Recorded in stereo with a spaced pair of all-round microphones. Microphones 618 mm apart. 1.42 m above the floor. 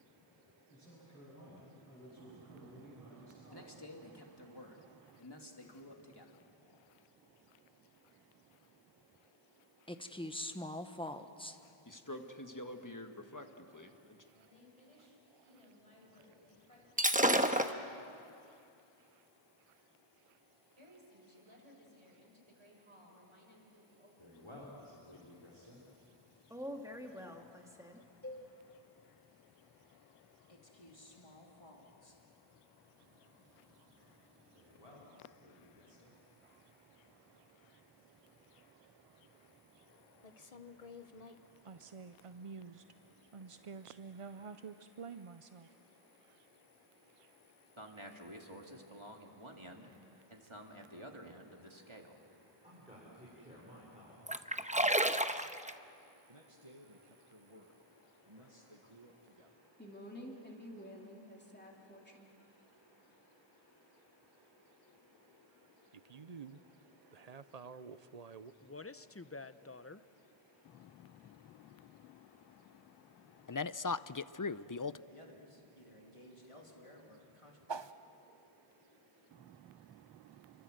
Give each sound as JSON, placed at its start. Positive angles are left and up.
{"t": 0.7, "sound": "a man speaking", "side_deg": 25, "distance_m": 10.0}
{"t": 3.5, "sound": "a man speaking", "side_deg": 40, "distance_m": 2.5}
{"t": 9.9, "sound": "a woman speaking", "side_deg": 10, "distance_m": 1.3}
{"t": 11.8, "sound": "a man speaking", "side_deg": 30, "distance_m": 1.7}
{"t": 14.3, "sound": "a woman speaking", "side_deg": 70, "distance_m": 7.0}
{"t": 17.0, "sound": "breaking glass", "side_deg": -15, "distance_m": 1.0}
{"t": 20.8, "sound": "a woman speaking", "side_deg": -50, "distance_m": 6.0}
{"t": 24.2, "sound": "a man speaking", "side_deg": 50, "distance_m": 3.5}
{"t": 26.5, "sound": "a woman speaking", "side_deg": -5, "distance_m": 2.5}
{"t": 28.2, "sound": "a cowbell", "side_deg": 20, "distance_m": 3.0}
{"t": 30.5, "sound": "a woman speaking", "side_deg": 60, "distance_m": 2.5}
{"t": 34.5, "sound": "a man speaking", "side_deg": 75, "distance_m": 5.0}
{"t": 40.2, "sound": "a woman speaking", "side_deg": 75, "distance_m": 1.4}
{"t": 41.6, "sound": "a woman speaking", "side_deg": -60, "distance_m": 0.6}
{"t": 47.8, "sound": "a man speaking", "side_deg": -50, "distance_m": 2.5}
{"t": 52.6, "sound": "a man speaking", "side_deg": -10, "distance_m": 5.5}
{"t": 54.3, "sound": "a splash", "side_deg": -10, "distance_m": 0.7}
{"t": 56.3, "sound": "a man speaking", "side_deg": -55, "distance_m": 1.7}
{"t": 59.8, "sound": "a woman speaking", "side_deg": 15, "distance_m": 3.0}
{"t": 65.9, "sound": "a man speaking", "side_deg": -85, "distance_m": 0.9}
{"t": 68.6, "sound": "a woman speaking", "side_deg": 25, "distance_m": 0.7}
{"t": 73.5, "sound": "a man speaking", "side_deg": 35, "distance_m": 0.5}
{"t": 75.1, "sound": "a man speaking", "side_deg": 55, "distance_m": 3.0}
{"t": 77.7, "sound": "a whoosh", "side_deg": -45, "distance_m": 0.7}